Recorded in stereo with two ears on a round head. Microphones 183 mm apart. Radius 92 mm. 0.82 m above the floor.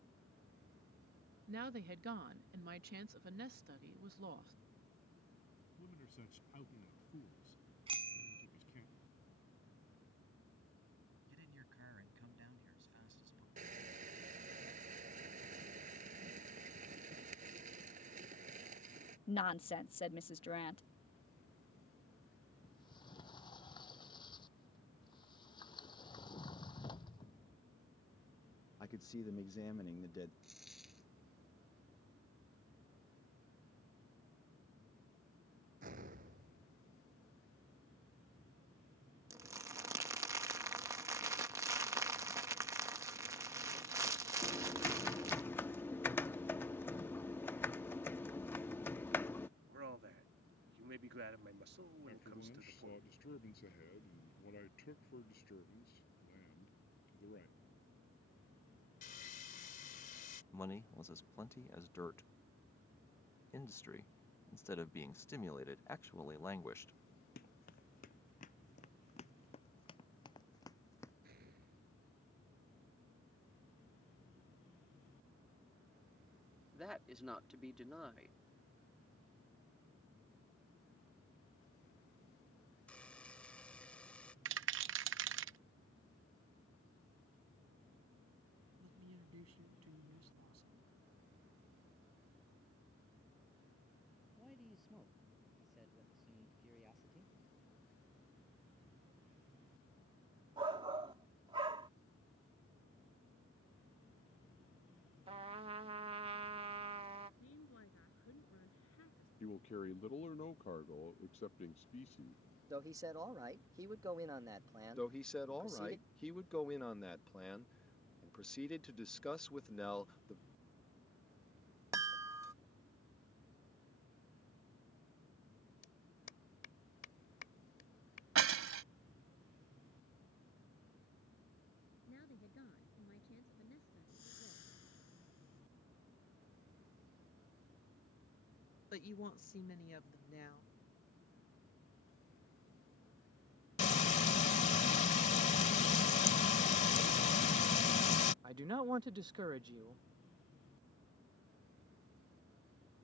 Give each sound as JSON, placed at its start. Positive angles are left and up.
{"t": 1.5, "sound": "a woman speaking", "side_deg": -50}
{"t": 5.8, "sound": "a man speaking", "side_deg": 40}
{"t": 7.9, "sound": "a bicycle bell", "side_deg": -30}
{"t": 11.3, "sound": "a man speaking", "side_deg": -70}
{"t": 13.6, "sound": "crushing", "side_deg": -40}
{"t": 19.3, "sound": "a woman speaking", "side_deg": 30}
{"t": 22.6, "sound": "a sliding door", "side_deg": 25}
{"t": 28.8, "sound": "a man speaking", "side_deg": 20}
{"t": 30.4, "sound": "a dropped coin", "side_deg": 0}
{"t": 35.8, "sound": "an explosion", "side_deg": -40}
{"t": 39.3, "sound": "crumpling", "side_deg": -15}
{"t": 44.4, "sound": "typing on a keyboard", "side_deg": 10}
{"t": 49.7, "sound": "a man speaking", "side_deg": -55}
{"t": 52.1, "sound": "a man speaking", "side_deg": 50}
{"t": 59.0, "sound": "sawing", "side_deg": 45}
{"t": 60.5, "sound": "a man speaking", "side_deg": 15}
{"t": 67.4, "sound": "running footsteps", "side_deg": 50}
{"t": 71.2, "sound": "an explosion", "side_deg": -50}
{"t": 76.7, "sound": "a woman speaking", "side_deg": -5}
{"t": 82.9, "sound": "a buzzer", "side_deg": 5}
{"t": 84.5, "sound": "a rattle", "side_deg": -65}
{"t": 88.8, "sound": "a man speaking", "side_deg": -80}
{"t": 94.4, "sound": "a man speaking", "side_deg": 0}
{"t": 100.6, "sound": "a shout", "side_deg": -25}
{"t": 105.3, "sound": "a trumpet", "side_deg": -30}
{"t": 107.4, "sound": "a woman speaking", "side_deg": 80}
{"t": 109.4, "sound": "a man speaking", "side_deg": 35}
{"t": 112.7, "sound": "a man speaking", "side_deg": -15}
{"t": 115.0, "sound": "a man speaking", "side_deg": 5}
{"t": 121.9, "sound": "a chime", "side_deg": -15}
{"t": 125.8, "sound": "a clap", "side_deg": 45}
{"t": 128.3, "sound": "breaking glass", "side_deg": -80}
{"t": 132.1, "sound": "a woman speaking", "side_deg": 55}
{"t": 134.1, "sound": "a whoosh", "side_deg": 85}
{"t": 138.9, "sound": "a woman speaking", "side_deg": 45}
{"t": 143.8, "sound": "frying", "side_deg": 40}
{"t": 148.4, "sound": "a man speaking", "side_deg": -20}